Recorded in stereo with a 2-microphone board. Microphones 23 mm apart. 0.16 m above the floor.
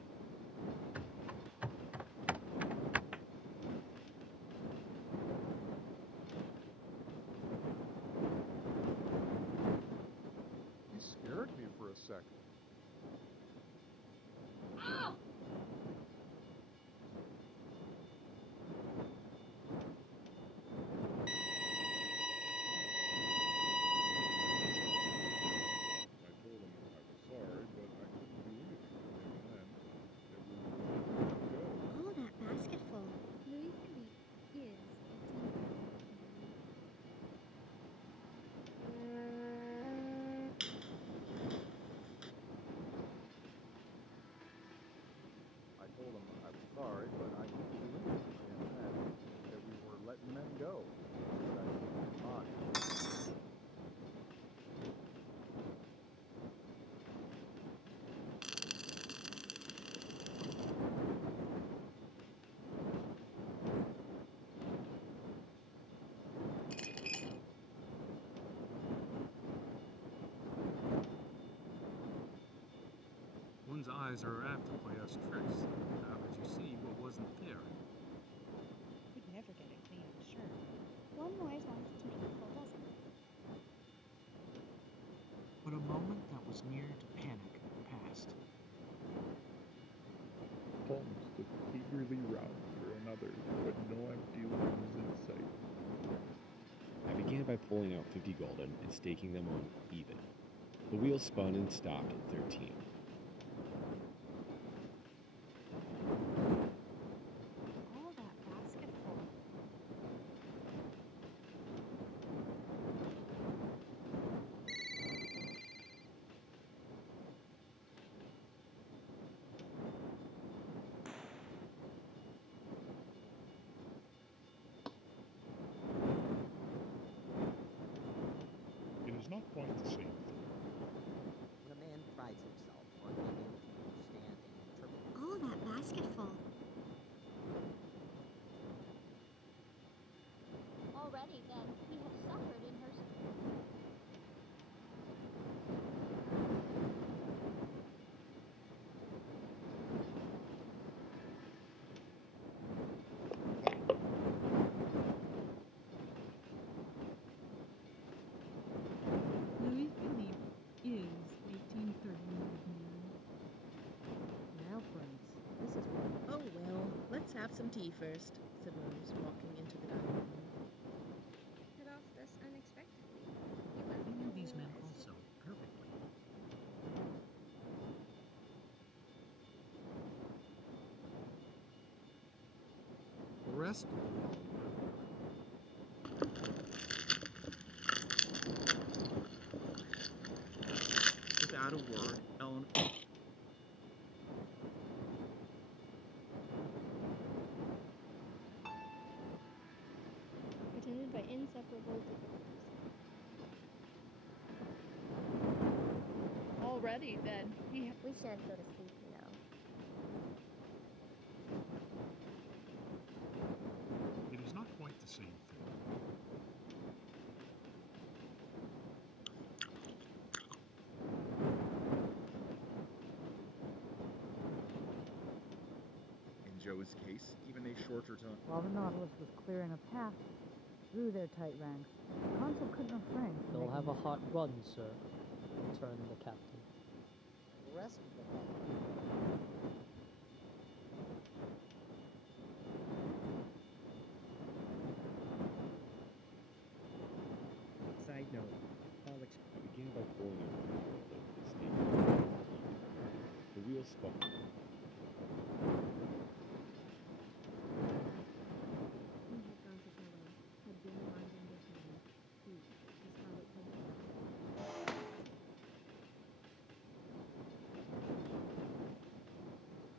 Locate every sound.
0.9 s running footsteps: 85° right; by 3.0 s 75° right (ahead or behind)
3.1 s a cupboard door: 40° right (ahead or behind)
10.9 s a man speaking: 70° right (ahead or behind)
14.8 s a shout: 20° left (ahead or behind)
21.3 s a violin: 40° right (ahead or behind)
26.2 s a man speaking: 40° right (ahead or behind)
31.9 s a woman speaking: 45° left (ahead or behind)
33.5 s a woman speaking: 10° right (ahead or behind)
38.8 s a flute: 55° left (ahead or behind)
40.6 s a squeak: 35° right (ahead or behind)
45.8 s a man speaking: 45° right (ahead or behind)
52.7 s cutlery clinking: 10° left (ahead or behind)
58.4 s frying: 25° right (ahead or behind)
66.7 s a clink: 55° left (ahead or behind)
73.7 s a man speaking: 15° right (ahead or behind)
79.2 s a woman speaking: 25° left (ahead or behind)
81.2 s a woman speaking: 35° left (ahead or behind)
85.7 s a man speaking: 20° left (ahead or behind)
90.9 s a man speaking: 35° left (ahead or behind)
97.1 s a man speaking: 40° right (ahead or behind)
107.9 s a woman speaking: 20° right (ahead or behind)
114.7 s a ringtone: 20° left (ahead or behind)
121.0 s a pop: 25° right (ahead or behind)
124.9 s tapping: 15° left (ahead or behind)
129.1 s a man speaking: 10° left (ahead or behind)
131.6 s a man speaking: 5° right (ahead or behind)
135.2 s a woman speaking: 5° left (ahead or behind)
140.9 s a woman speaking: 65° right (ahead or behind)
153.3 s crushing: 35° left (ahead or behind)
159.6 s a woman speaking: 45° left (ahead or behind)
164.5 s a woman speaking: 25° right (ahead or behind)
166.3 s a woman speaking: 25° left (ahead or behind)
171.8 s a woman speaking: 5° left (ahead or behind)
174.1 s a man speaking: 25° right (ahead or behind)
183.5 s a man speaking: 10° left (ahead or behind)
186.1 s chewing: 45° left (ahead or behind)
191.4 s a woman speaking: 40° left (ahead or behind)
192.8 s breaking glass: 75° left (ahead or behind)
198.7 s a piano: 5° right (ahead or behind)
200.7 s a woman speaking: 20° left (ahead or behind)
206.6 s a woman speaking: 45° left (ahead or behind)
208.0 s a woman speaking: 60° right (ahead or behind)
214.3 s a man speaking: 10° left (ahead or behind)
219.3 s chewing: 55° left (ahead or behind)
226.4 s a man speaking: 50° left (ahead or behind)
228.5 s a man speaking: 75° right (ahead or behind)
233.5 s a man speaking: 25° right (ahead or behind)
237.7 s a man speaking: centre (ahead or behind)
239.7 s a child speaking: 80° right
248.0 s a man speaking: 45° left (ahead or behind)
249.5 s a man speaking: 5° left (ahead or behind)
254.2 s a piano: 60° right (ahead or behind)
259.3 s a woman speaking: 40° left (ahead or behind)
264.6 s breaking glass: 5° right (ahead or behind)